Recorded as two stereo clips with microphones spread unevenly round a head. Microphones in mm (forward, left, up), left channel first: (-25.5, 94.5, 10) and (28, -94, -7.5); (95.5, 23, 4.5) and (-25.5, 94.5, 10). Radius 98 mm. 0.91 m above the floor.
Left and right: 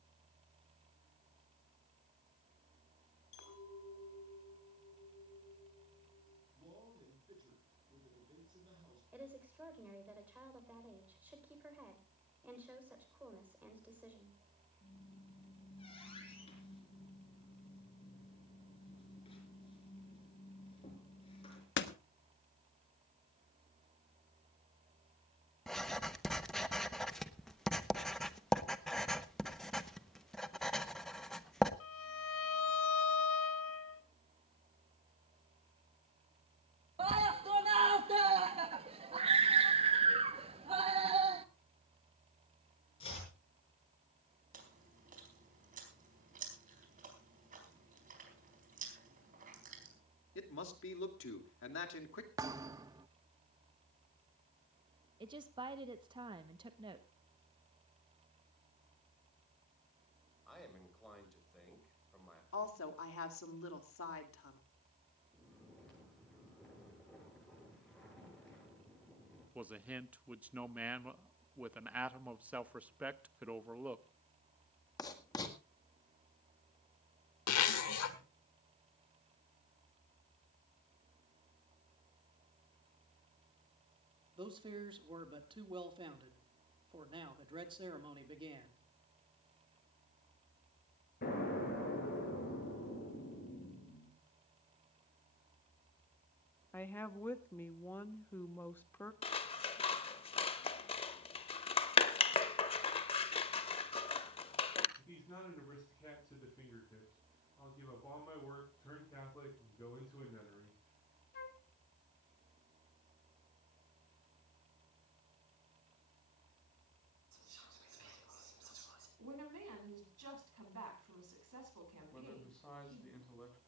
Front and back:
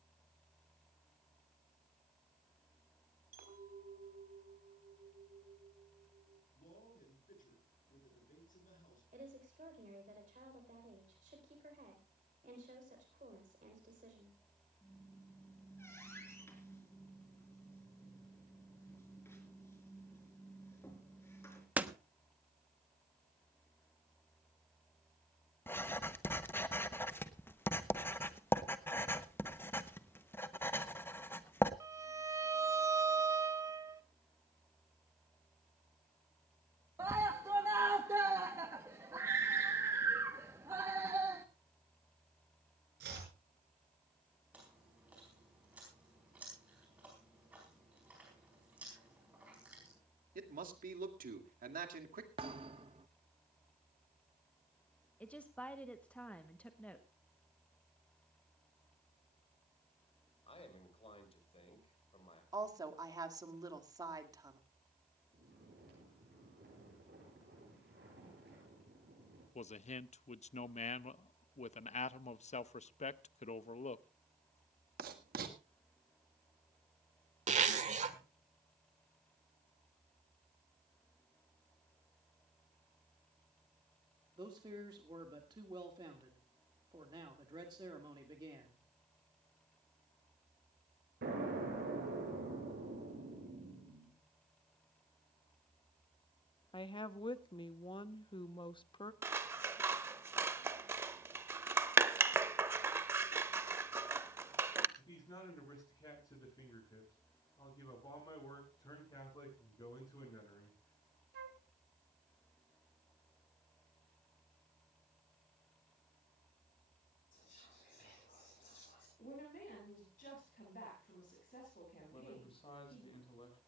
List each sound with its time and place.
3.3 s a clink: 130° left, 4.5 m
6.5 s a man speaking: 5° right, 10 m
9.1 s a woman speaking: 155° right, 4 m
14.8 s a squeak: 40° left, 4.5 m
21.8 s a door slam: 70° left, 1.1 m
25.7 s writing: 10° left, 0.8 m
31.8 s a violin: 80° left, 1.0 m
37.0 s a scream: 135° right, 1.1 m
43.0 s chopping: 170° left, 7 m
44.5 s chewing: 125° right, 4.5 m
50.4 s a man speaking: 135° left, 2 m
52.4 s a thud: 150° right, 0.5 m
55.2 s a woman speaking: 100° right, 0.9 m
60.5 s a man speaking: 15° left, 4.5 m
62.5 s a woman speaking: 85° left, 2 m
65.3 s snoring: 170° right, 8.5 m
69.5 s a man speaking: 5° left, 0.6 m
75.0 s writing: straight behind, 1.6 m
77.5 s a zipper: 115° left, 1.7 m
84.4 s a man speaking: 140° right, 1.9 m
91.2 s an explosion: 150° left, 7 m
96.7 s a woman speaking: 25° left, 1.0 m
99.2 s scissors: 95° left, 0.7 m
105.0 s a man speaking: 25° left, 9.5 m
111.3 s a flute: 150° left, 1.1 m
117.3 s whispering: 85° right, 8 m
119.2 s a woman speaking: 85° right, 8 m
122.1 s a man speaking: 20° left, 6.5 m